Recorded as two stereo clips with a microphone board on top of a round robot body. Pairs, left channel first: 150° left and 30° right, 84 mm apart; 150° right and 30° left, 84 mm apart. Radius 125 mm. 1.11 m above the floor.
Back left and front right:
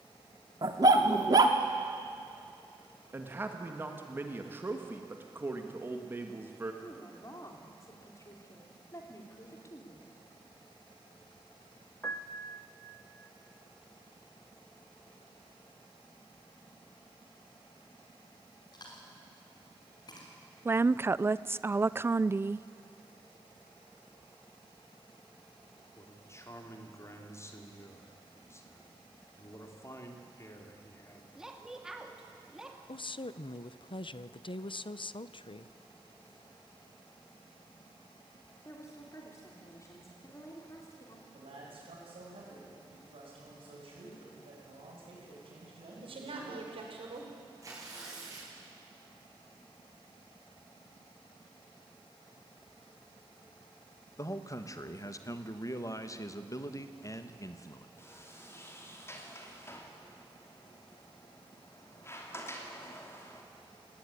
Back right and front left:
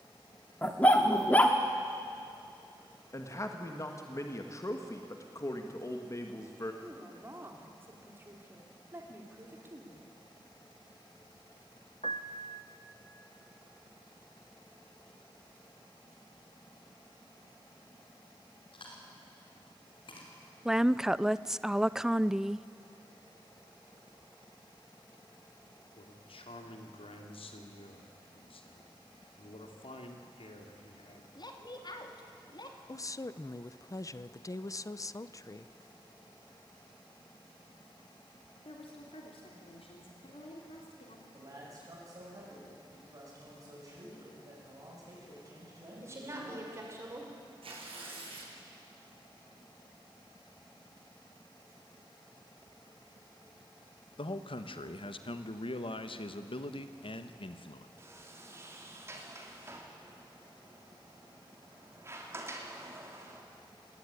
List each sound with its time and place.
0.6 s a dog barking: 80° right, 0.9 m
3.1 s a man speaking: 95° right, 1.6 m
6.8 s a woman speaking: 95° left, 3 m
12.0 s a piano: 145° right, 0.5 m
18.7 s chewing: 170° right, 4.5 m
20.6 s a woman speaking: 50° right, 0.6 m
25.9 s a man speaking: 150° right, 2.5 m
31.4 s a woman speaking: 115° right, 3 m
32.9 s a woman speaking: 160° left, 0.7 m
38.6 s a woman speaking: 150° right, 3.5 m
41.3 s a man speaking: 25° right, 6.5 m
46.0 s a woman speaking: 30° right, 5.5 m
47.6 s tearing paper: 25° left, 8.5 m
54.2 s a man speaking: 160° right, 1.4 m
58.0 s a sliding door: 90° left, 3 m